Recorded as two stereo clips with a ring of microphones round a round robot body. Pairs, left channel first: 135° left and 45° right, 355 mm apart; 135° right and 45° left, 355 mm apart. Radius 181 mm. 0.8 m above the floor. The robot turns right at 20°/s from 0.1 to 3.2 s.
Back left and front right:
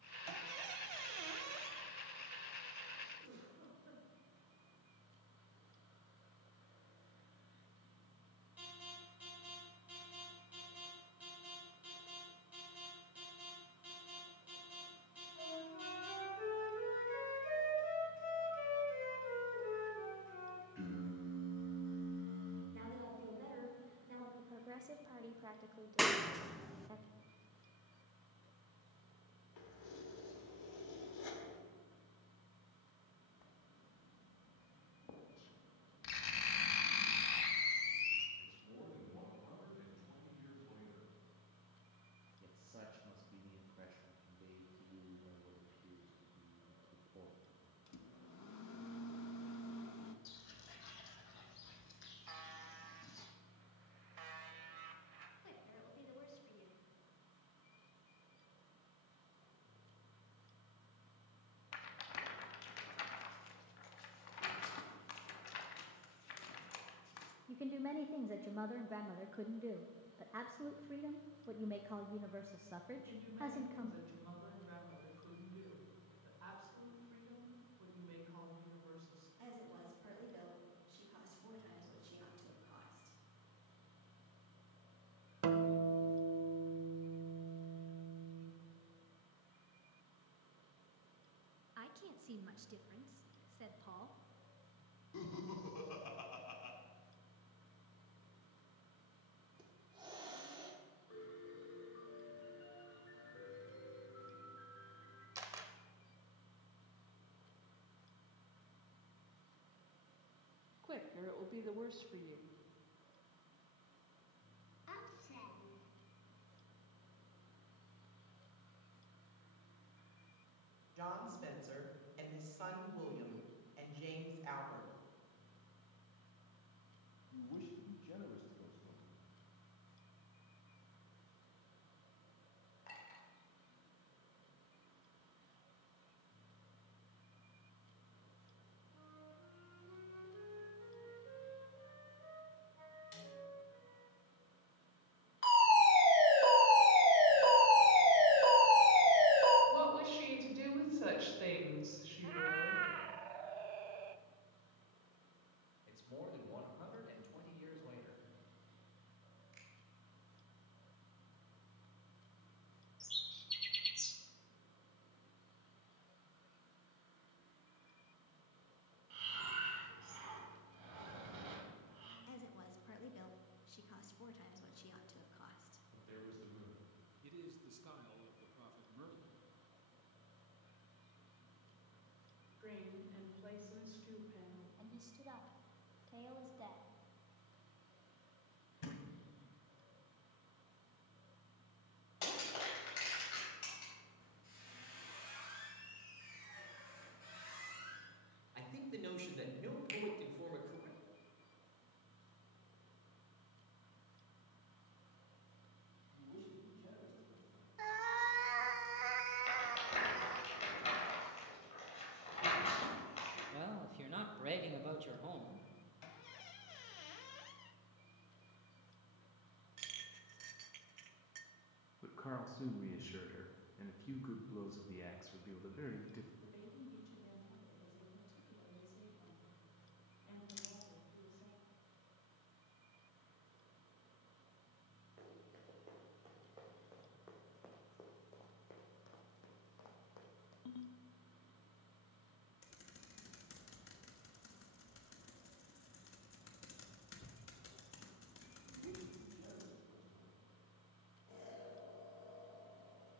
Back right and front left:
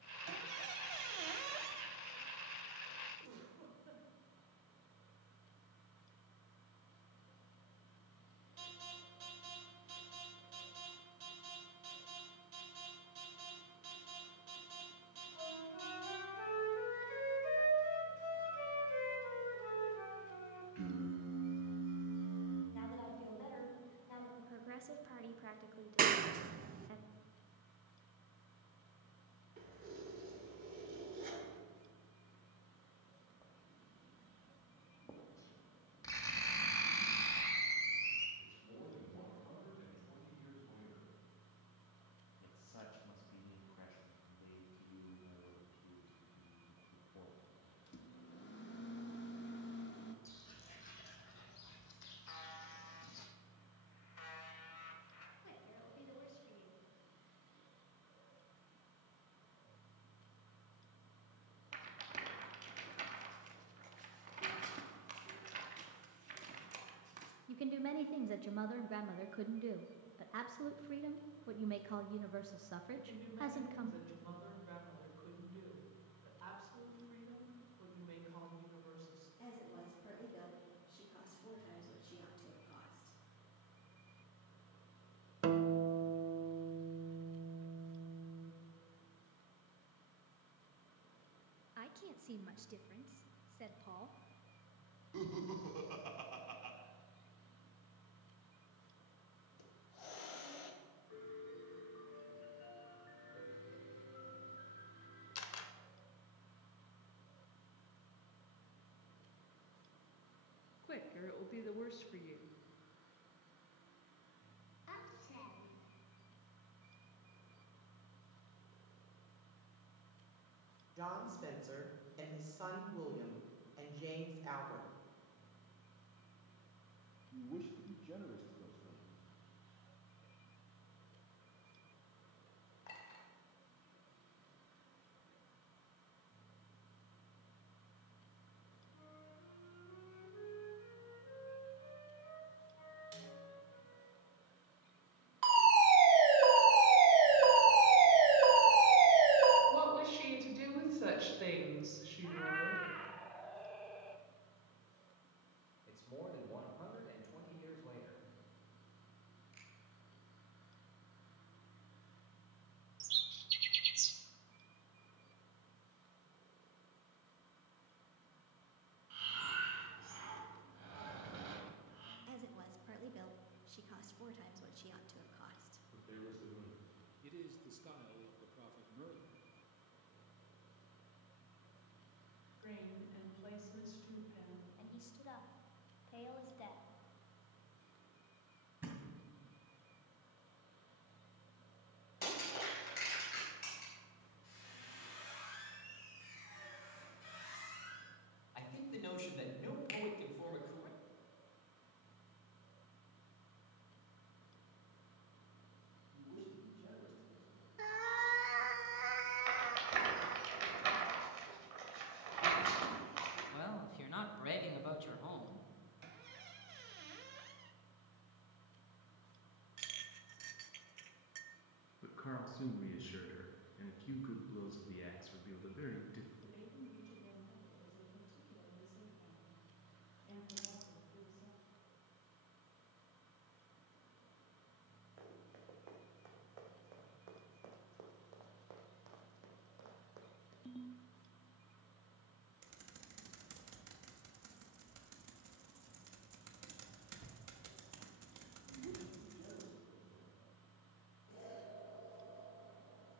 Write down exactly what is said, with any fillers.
Now that I feel better, now that the Progressive Party practically doesn't uh, More than one hundred twenty years later. It's such must be the impression conveyed to you by what appeared to be a report of quicker, it will be the worse for you. You can do many things that your mother and grandmother couldn't do, but absolute freedom, what you may call universal You suffrage, can do many hasn't things come. that your mother and grandmother couldn't do, but absolute freedom, what you may call universal. As it was, partly built, she cost four times what she ought to have cost. I can't see much difference, said Paul. Quick, or it will be the worse for you. Upsend. John Spencer and his son William and James Albert. You wish to be generous to those people. What was she to do with such things? She roared. It's more than one hundred twenty years later. As it was, partly built, she cost four times what she ought to have cost. But there is the moon. It is the style of the prophet Merlin. Green and placed in a stew pan. And he stood up, pale as death. I think the notion that no poet can form a correct. You wish to be generous to those people. Well, you're not bragging about your home. But Carl soon reassured her, and a few good blows of the axe revealed a very difficult. Aiding each of them another was a particularly safe one, and her daughter through the same. You wish to be generous to those people.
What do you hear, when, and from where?
0.3 s a squeak: 15° right, 0.8 m; by 1.9 s 15° left, 0.8 m
3.2 s a giggle: 15° left, 2.5 m
8.6 s an alarm: 40° left, 5.5 m
15.3 s a flute: 155° right, 2.5 m
20.8 s singing: 35° left, 6 m
22.7 s a woman speaking: 110° right, 3 m
24.4 s a woman speaking: 25° left, 1.1 m
26.0 s a clap: 45° left, 0.6 m
29.6 s keys jangling: 115° left, 1.9 m
33.4 s writing: 145° left, 1.5 m
38.4 s a man speaking: 155° left, 6 m
42.4 s a man speaking: 110° right, 1.1 m
47.9 s a microwave: 170° left, 0.9 m
50.2 s footsteps: 145° left, 1.5 m; by 53.3 s 140° right, 1.7 m
52.3 s a buzzer: 80° right, 1.2 m
55.4 s a woman speaking: straight behind, 2.0 m
61.7 s a rattle: 115° left, 1.4 m
67.5 s a woman speaking: 35° left, 0.6 m
72.9 s a woman speaking: 5° left, 3 m
79.4 s a woman speaking: 60° right, 2 m
85.4 s a guitar: 10° right, 0.8 m
91.8 s a woman speaking: 10° right, 0.7 m
95.1 s laughter: 90° left, 2 m
99.6 s a hiss: 125° right, 1.2 m
101.1 s a piano: 170° right, 3 m
105.3 s a camera shutter: 120° right, 0.6 m
110.8 s a woman speaking: 110° right, 0.9 m
114.9 s a child speaking: straight behind, 1.4 m
121.0 s a woman speaking: 35° right, 2.5 m
127.3 s a man speaking: 135° left, 1.1 m
132.9 s a clink: 155° right, 2 m
138.9 s a flute: 90° right, 2.5 m
143.1 s a snare drum: 100° left, 3 m
145.4 s a fire alarm: 75° left, 3.5 m
149.7 s a woman speaking: 20° right, 3 m
152.2 s a cat meowing: 45° right, 0.5 m
155.9 s a man speaking: 145° left, 2.5 m
159.5 s a finger snap: 30° right, 3.5 m
163.0 s a bird: 45° left, 0.9 m
169.1 s breathing: 5° right, 2 m
172.3 s a woman speaking: 90° left, 1.1 m
175.9 s a man speaking: 35° right, 2 m
177.2 s a man speaking: 15° right, 1.2 m
182.6 s a woman speaking: 130° right, 2.5 m
184.8 s a woman speaking: 125° right, 1.2 m
188.8 s a thud: 130° left, 2.5 m
192.2 s crushing: 160° left, 5.5 m
194.2 s a squeak: 155° right, 6 m
198.6 s a man speaking: 110° right, 2 m
199.9 s a finger snap: 120° right, 1.9 m
206.1 s a man speaking: 5° right, 5 m
207.8 s a cat meowing: 15° right, 0.7 m
209.5 s a rattle: 60° left, 2.5 m
213.5 s a man speaking: 115° right, 1.1 m
216.0 s a squeak: 110° left, 0.7 m
219.8 s a clink: straight ahead, 0.8 m
222.0 s a man speaking: 150° right, 1.1 m
226.4 s a woman speaking: 155° left, 4 m
230.5 s crumpling: 85° left, 0.8 m
235.2 s running footsteps: 20° left, 3.5 m; by 240.6 s 110° left, 2 m
240.7 s a ringtone: 150° left, 0.8 m
242.6 s typing on a keyboard: 80° left, 1.3 m
248.7 s a man speaking: straight ahead, 2 m
251.3 s an explosion: 170° left, 2.5 m